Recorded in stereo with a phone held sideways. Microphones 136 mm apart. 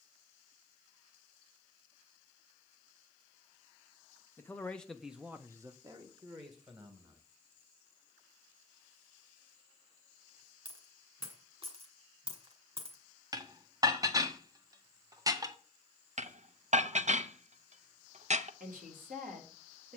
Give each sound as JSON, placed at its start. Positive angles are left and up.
{"t": 4.4, "sound": "a man speaking", "side_deg": 15, "distance_m": 1.0}
{"t": 10.7, "sound": "a dropped coin", "side_deg": -40, "distance_m": 2.0}
{"t": 13.3, "sound": "dishes clattering", "side_deg": -25, "distance_m": 1.0}
{"t": 16.2, "sound": "dishes clattering", "side_deg": -60, "distance_m": 0.6}
{"t": 18.6, "sound": "a woman speaking", "side_deg": -80, "distance_m": 2.5}